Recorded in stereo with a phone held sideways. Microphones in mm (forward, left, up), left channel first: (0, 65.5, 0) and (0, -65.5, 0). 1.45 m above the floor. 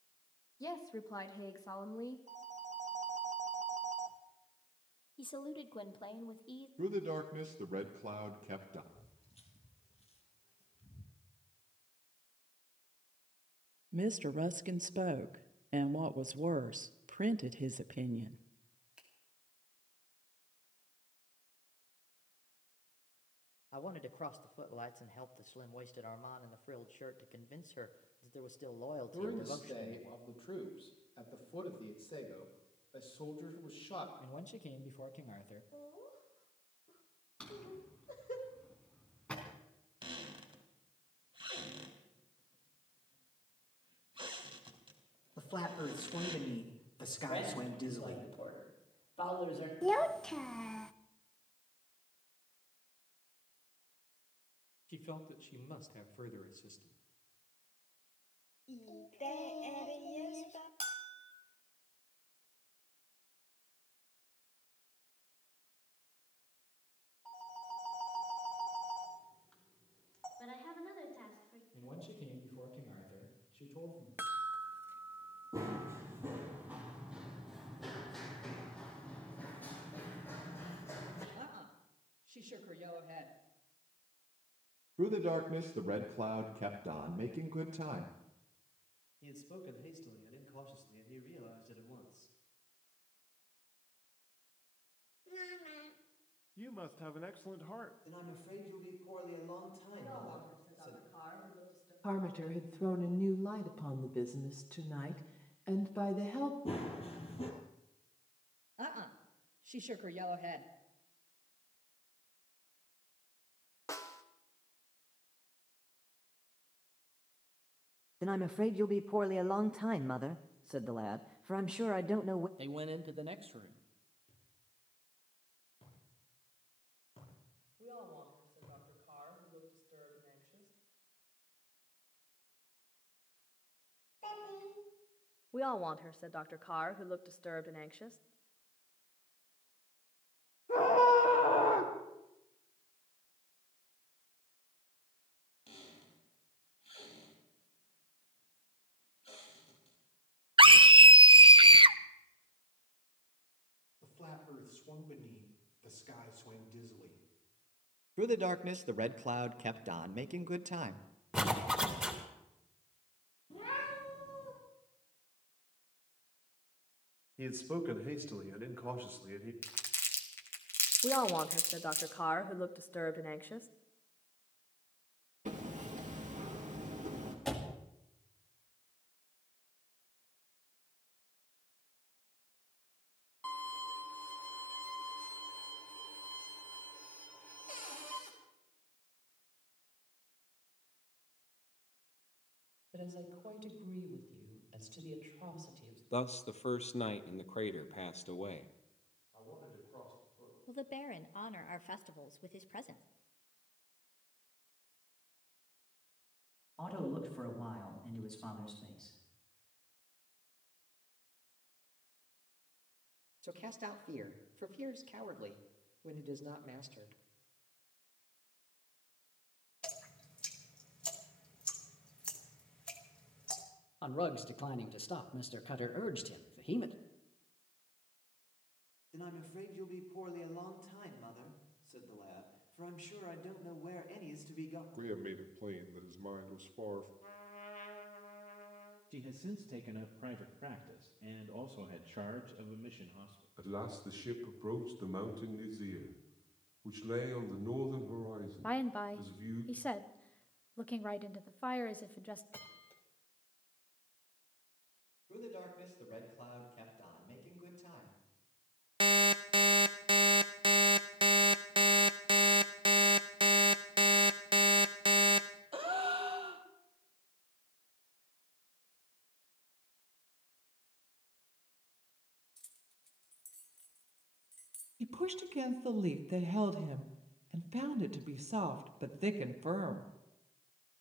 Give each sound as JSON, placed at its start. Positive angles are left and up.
{"t": 0.6, "sound": "a woman speaking", "side_deg": 25, "distance_m": 1.6}
{"t": 2.3, "sound": "a phone ringing", "side_deg": -65, "distance_m": 1.5}
{"t": 5.2, "sound": "a woman speaking", "side_deg": 40, "distance_m": 1.2}
{"t": 6.8, "sound": "a man speaking", "side_deg": -75, "distance_m": 1.4}
{"t": 8.9, "sound": "footsteps", "side_deg": 50, "distance_m": 3.0}
{"t": 13.9, "sound": "a woman speaking", "side_deg": -75, "distance_m": 0.7}
{"t": 19.0, "sound": "a finger snap", "side_deg": -5, "distance_m": 3.0}
{"t": 23.7, "sound": "a man speaking", "side_deg": 70, "distance_m": 0.8}
{"t": 29.1, "sound": "a man speaking", "side_deg": 45, "distance_m": 2.5}
{"t": 34.2, "sound": "a man speaking", "side_deg": 65, "distance_m": 1.0}
{"t": 35.7, "sound": "laughter", "side_deg": 70, "distance_m": 2.0}
{"t": 37.4, "sound": "a drawer", "side_deg": 10, "distance_m": 3.5}
{"t": 40.0, "sound": "a squeak", "side_deg": -40, "distance_m": 3.0}
{"t": 45.4, "sound": "a man speaking", "side_deg": 35, "distance_m": 3.0}
{"t": 47.3, "sound": "a man speaking", "side_deg": 50, "distance_m": 6.0}
{"t": 49.8, "sound": "a child speaking", "side_deg": 5, "distance_m": 0.8}
{"t": 54.9, "sound": "a man speaking", "side_deg": 80, "distance_m": 1.9}
{"t": 58.7, "sound": "singing", "side_deg": 65, "distance_m": 0.7}
{"t": 60.8, "sound": "a bell", "side_deg": -50, "distance_m": 1.5}
{"t": 67.2, "sound": "a phone ringing", "side_deg": 10, "distance_m": 4.0}
{"t": 70.4, "sound": "a woman speaking", "side_deg": 10, "distance_m": 6.5}
{"t": 71.7, "sound": "a man speaking", "side_deg": 50, "distance_m": 7.0}
{"t": 74.2, "sound": "a chime", "side_deg": -15, "distance_m": 0.9}
{"t": 75.5, "sound": "running footsteps", "side_deg": -25, "distance_m": 3.0}
{"t": 81.3, "sound": "a woman speaking", "side_deg": -85, "distance_m": 2.5}
{"t": 85.0, "sound": "a man speaking", "side_deg": -60, "distance_m": 1.2}
{"t": 89.2, "sound": "a man speaking", "side_deg": 65, "distance_m": 3.0}
{"t": 95.3, "sound": "a child speaking", "side_deg": 60, "distance_m": 2.0}
{"t": 96.6, "sound": "a man speaking", "side_deg": 10, "distance_m": 0.8}
{"t": 98.0, "sound": "a man speaking", "side_deg": 55, "distance_m": 5.5}
{"t": 100.0, "sound": "a woman speaking", "side_deg": 30, "distance_m": 9.5}
{"t": 102.0, "sound": "a woman speaking", "side_deg": 10, "distance_m": 1.3}
{"t": 106.7, "sound": "running footsteps", "side_deg": 45, "distance_m": 2.5}
{"t": 108.8, "sound": "a woman speaking", "side_deg": -75, "distance_m": 1.5}
{"t": 113.9, "sound": "a snare drum", "side_deg": 25, "distance_m": 1.1}
{"t": 118.2, "sound": "a man speaking", "side_deg": -5, "distance_m": 0.6}
{"t": 122.6, "sound": "a man speaking", "side_deg": -50, "distance_m": 1.1}
{"t": 124.3, "sound": "a thud", "side_deg": 55, "distance_m": 9.5}
{"t": 127.8, "sound": "a woman speaking", "side_deg": -80, "distance_m": 5.0}
{"t": 134.2, "sound": "a child speaking", "side_deg": 85, "distance_m": 6.5}
{"t": 135.5, "sound": "a woman speaking", "side_deg": 10, "distance_m": 0.8}
{"t": 140.7, "sound": "a scream", "side_deg": 70, "distance_m": 3.0}
{"t": 145.7, "sound": "a squeak", "side_deg": 55, "distance_m": 6.5}
{"t": 150.6, "sound": "a scream", "side_deg": -40, "distance_m": 0.7}
{"t": 154.0, "sound": "a man speaking", "side_deg": 75, "distance_m": 4.5}
{"t": 158.2, "sound": "a man speaking", "side_deg": -65, "distance_m": 1.0}
{"t": 161.3, "sound": "a zipper", "side_deg": -5, "distance_m": 3.0}
{"t": 163.5, "sound": "a cat meowing", "side_deg": 50, "distance_m": 5.5}
{"t": 167.4, "sound": "a man speaking", "side_deg": -15, "distance_m": 2.5}
{"t": 169.6, "sound": "crumpling", "side_deg": 15, "distance_m": 1.8}
{"t": 171.0, "sound": "a woman speaking", "side_deg": 15, "distance_m": 1.0}
{"t": 175.4, "sound": "hammering", "side_deg": -70, "distance_m": 2.5}
{"t": 177.4, "sound": "a door slam", "side_deg": 5, "distance_m": 2.5}
{"t": 183.4, "sound": "a violin", "side_deg": 10, "distance_m": 2.5}
{"t": 187.7, "sound": "a cupboard door", "side_deg": 85, "distance_m": 3.5}
{"t": 192.9, "sound": "a woman speaking", "side_deg": -80, "distance_m": 5.0}
{"t": 196.1, "sound": "a man speaking", "side_deg": 55, "distance_m": 0.8}
{"t": 199.3, "sound": "a man speaking", "side_deg": 45, "distance_m": 10.0}
{"t": 200.7, "sound": "a woman speaking", "side_deg": 75, "distance_m": 0.9}
{"t": 206.8, "sound": "a man speaking", "side_deg": 5, "distance_m": 4.0}
{"t": 213.4, "sound": "a man speaking", "side_deg": -75, "distance_m": 2.0}
{"t": 219.8, "sound": "dripping", "side_deg": 10, "distance_m": 2.0}
{"t": 224.0, "sound": "a man speaking", "side_deg": 45, "distance_m": 1.4}
{"t": 229.1, "sound": "a man speaking", "side_deg": 75, "distance_m": 3.5}
{"t": 234.9, "sound": "a man speaking", "side_deg": -75, "distance_m": 1.5}
{"t": 237.2, "sound": "a trumpet", "side_deg": 75, "distance_m": 2.0}
{"t": 239.1, "sound": "a man speaking", "side_deg": -75, "distance_m": 1.5}
{"t": 243.6, "sound": "a man speaking", "side_deg": -30, "distance_m": 2.0}
{"t": 248.6, "sound": "a woman speaking", "side_deg": 10, "distance_m": 0.9}
{"t": 252.5, "sound": "a bell", "side_deg": 15, "distance_m": 2.0}
{"t": 255.3, "sound": "a man speaking", "side_deg": 70, "distance_m": 6.5}
{"t": 259.0, "sound": "an alarm clock", "side_deg": -40, "distance_m": 0.7}
{"t": 265.7, "sound": "a gasp", "side_deg": -45, "distance_m": 1.7}
{"t": 272.6, "sound": "keys jangling", "side_deg": 5, "distance_m": 2.5}
{"t": 275.0, "sound": "a woman speaking", "side_deg": -55, "distance_m": 1.0}